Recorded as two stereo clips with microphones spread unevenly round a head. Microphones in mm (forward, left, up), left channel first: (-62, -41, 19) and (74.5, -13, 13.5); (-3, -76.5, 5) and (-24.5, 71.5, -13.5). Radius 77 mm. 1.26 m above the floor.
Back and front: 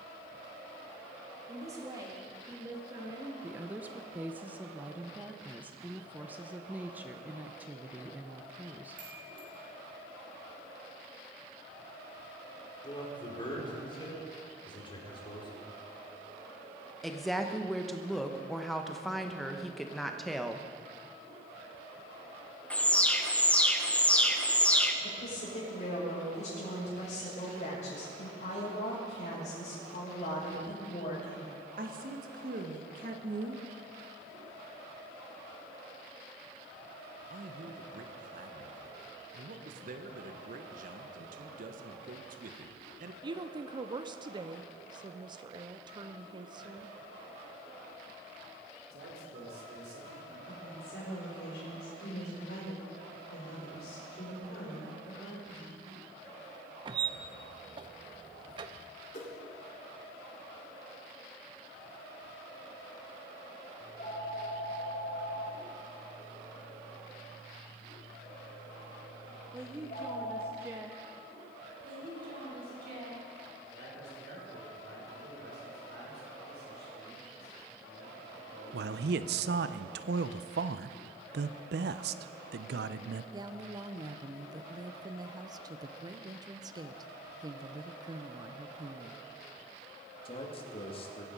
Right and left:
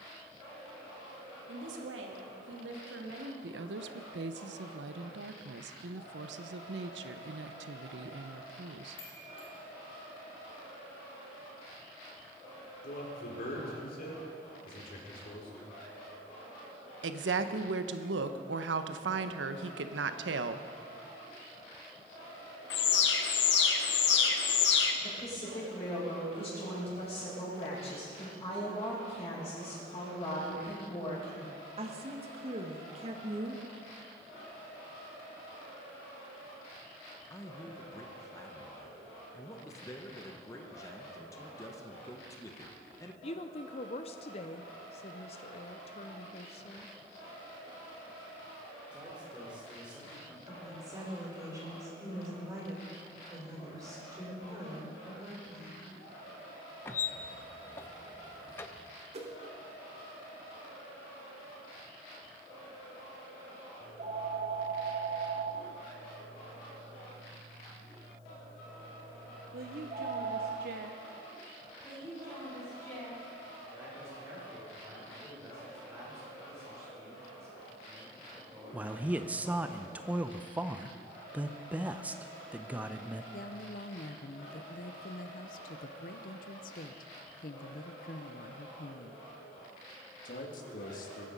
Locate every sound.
1.5 s a woman speaking: 80° left, 2.0 m
3.4 s a woman speaking: 90° left, 0.8 m
9.0 s a chime: 15° right, 3.5 m
12.8 s a man speaking: 115° right, 4 m
17.0 s a woman speaking: 100° left, 0.9 m
22.7 s an alarm: 85° right, 1.3 m
25.0 s a woman speaking: 135° right, 6 m
31.8 s a woman speaking: 45° left, 1.4 m
37.3 s a man speaking: 10° right, 1.2 m
43.2 s a woman speaking: 35° right, 0.6 m
48.9 s a man speaking: 15° left, 4 m
50.5 s a woman speaking: 170° left, 4.5 m
56.9 s a squeak: 25° right, 0.6 m
59.1 s a whoosh: 145° left, 2.5 m
63.8 s a phone ringing: 145° left, 2.5 m
69.5 s a woman speaking: 85° left, 0.8 m
71.8 s a woman speaking: straight ahead, 6.5 m
73.7 s a man speaking: 25° left, 5.5 m
78.7 s a man speaking: 15° left, 0.6 m
83.3 s a woman speaking: 45° right, 0.7 m
90.2 s a man speaking: 115° right, 2 m